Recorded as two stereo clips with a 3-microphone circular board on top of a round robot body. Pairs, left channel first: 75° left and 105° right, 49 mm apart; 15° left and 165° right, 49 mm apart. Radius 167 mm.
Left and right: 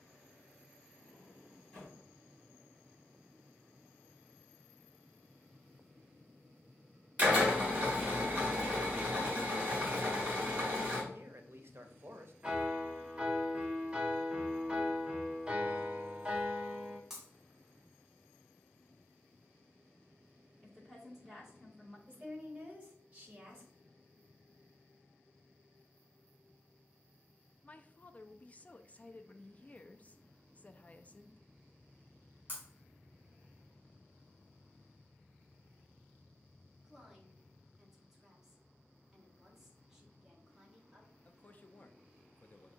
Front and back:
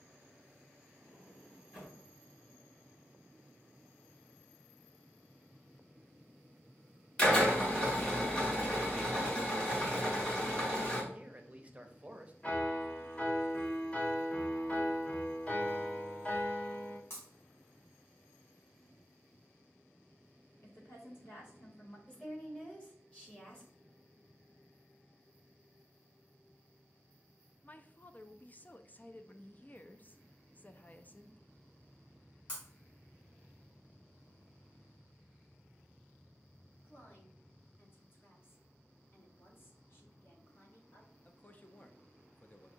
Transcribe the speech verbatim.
Here, at least, our forest. If the peasants had asked him for money, is there any news? She asked. My father will be so excited when he hears, said Hyacinth. Climb, answered Scraps, and at once she began climbing up. Of course you weren't, for there were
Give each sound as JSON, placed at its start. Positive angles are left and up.
{"t": 1.0, "sound": "a sliding door", "azimuth_deg": -5, "distance_m": 2.5}
{"t": 7.2, "sound": "a drill", "azimuth_deg": -50, "distance_m": 2.0}
{"t": 11.1, "sound": "a man speaking", "azimuth_deg": -110, "distance_m": 0.7}
{"t": 12.4, "sound": "a piano", "azimuth_deg": -40, "distance_m": 0.8}
{"t": 17.1, "sound": "breaking glass", "azimuth_deg": -20, "distance_m": 0.5}
{"t": 20.6, "sound": "a woman speaking", "azimuth_deg": -20, "distance_m": 2.0}
{"t": 22.1, "sound": "a woman speaking", "azimuth_deg": -45, "distance_m": 1.9}
{"t": 27.6, "sound": "a woman speaking", "azimuth_deg": 40, "distance_m": 0.5}
{"t": 32.5, "sound": "breaking glass", "azimuth_deg": -50, "distance_m": 1.4}
{"t": 36.8, "sound": "a woman speaking", "azimuth_deg": -25, "distance_m": 1.4}
{"t": 41.2, "sound": "a man speaking", "azimuth_deg": 45, "distance_m": 0.7}